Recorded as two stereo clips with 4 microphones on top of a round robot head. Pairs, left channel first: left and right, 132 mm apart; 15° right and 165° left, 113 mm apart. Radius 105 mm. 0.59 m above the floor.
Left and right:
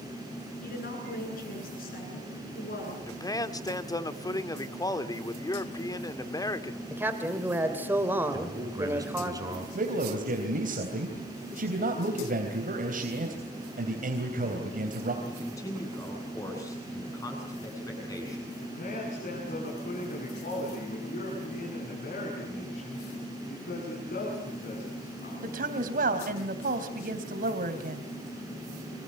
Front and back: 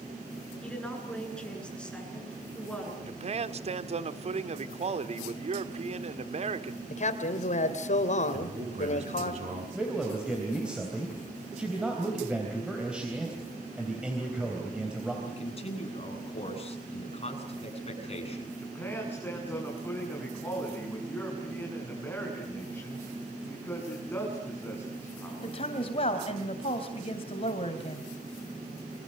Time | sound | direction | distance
0.6 | a woman speaking | 70° left | 10 m
3.1 | a man speaking | 150° left | 1.7 m
6.9 | a man speaking | 15° right | 3 m
8.3 | a man speaking | 155° right | 8 m
9.8 | a man speaking | 110° right | 3.5 m
15.2 | a man speaking | 20° left | 8 m
18.6 | a man speaking | 60° left | 8 m
25.4 | a woman speaking | 60° right | 3.5 m